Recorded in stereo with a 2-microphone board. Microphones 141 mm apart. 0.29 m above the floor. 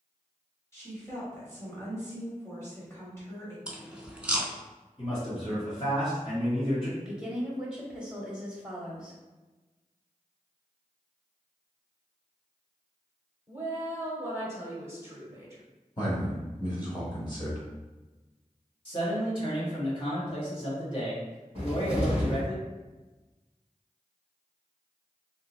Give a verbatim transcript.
She felt that some unseen force had come to her aid. He must observe the fast and may neither drink. The beginning of which epistle is as follows. Well, what I tell you is true, Major. Finally, Missus Hawkins said, suddenly turning from the commonplaces of the day, Gloria looked directly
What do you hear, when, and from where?
0.7 s a woman speaking: 20° left (ahead or behind), 1.4 m
3.7 s chewing: 10° right (ahead or behind), 0.5 m
5.0 s a man speaking: 45° left (ahead or behind), 1.7 m
7.0 s a woman speaking: 5° right (ahead or behind), 1.2 m
13.5 s a woman speaking: 20° right (ahead or behind), 1.2 m
16.0 s a man speaking: 30° left (ahead or behind), 1.1 m
18.9 s a man speaking: 40° left (ahead or behind), 1.6 m
21.6 s a cupboard door: 50° left (ahead or behind), 1.8 m